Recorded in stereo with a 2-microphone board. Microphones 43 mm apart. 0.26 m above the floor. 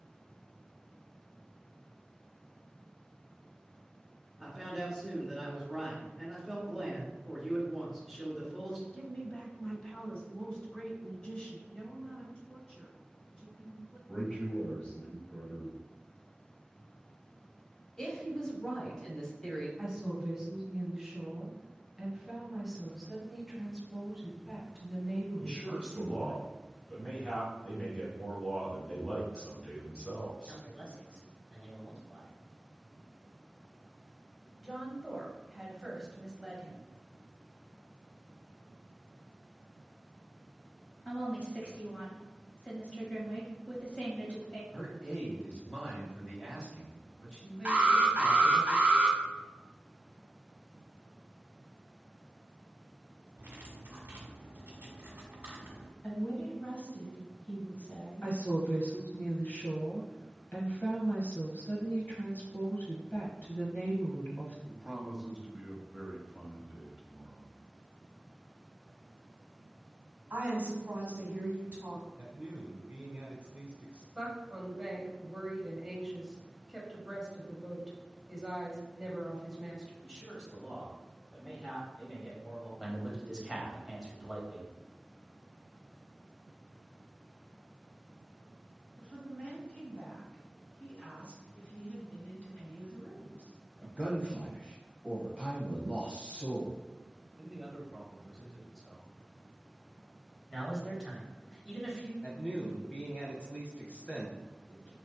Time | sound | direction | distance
4.4 | a man speaking | centre (ahead or behind) | 1.4 m
8.9 | a woman speaking | 25° left (ahead or behind) | 1.0 m
11.7 | a woman speaking | 25° left (ahead or behind) | 1.5 m
14.1 | a man speaking | 30° left (ahead or behind) | 1.6 m
18.0 | a woman speaking | 15° left (ahead or behind) | 1.2 m
19.8 | a woman speaking | 5° right (ahead or behind) | 2.0 m
25.4 | a man speaking | 20° left (ahead or behind) | 1.8 m
30.4 | a man speaking | 30° left (ahead or behind) | 1.6 m
34.6 | a woman speaking | 10° right (ahead or behind) | 1.1 m
41.0 | a woman speaking | 30° left (ahead or behind) | 1.4 m
44.7 | a man speaking | 20° left (ahead or behind) | 1.6 m
47.6 | an alarm | 40° right (ahead or behind) | 0.9 m
53.4 | cutlery clinking | 50° right (ahead or behind) | 1.2 m
56.0 | a woman speaking | 40° left (ahead or behind) | 1.9 m
58.2 | a woman speaking | 40° left (ahead or behind) | 1.1 m
64.7 | a man speaking | 15° right (ahead or behind) | 1.0 m
70.3 | a woman speaking | 40° right (ahead or behind) | 1.4 m
72.2 | a man speaking | 50° right (ahead or behind) | 1.6 m
74.1 | a woman speaking | 15° right (ahead or behind) | 1.0 m
80.0 | a man speaking | 15° left (ahead or behind) | 1.8 m
82.8 | a man speaking | 20° right (ahead or behind) | 1.2 m
89.0 | a woman speaking | 35° left (ahead or behind) | 1.8 m
93.8 | a man speaking | 30° left (ahead or behind) | 1.1 m
97.4 | a man speaking | 10° right (ahead or behind) | 0.9 m
100.5 | a man speaking | 10° left (ahead or behind) | 1.4 m
102.2 | a man speaking | 40° left (ahead or behind) | 1.2 m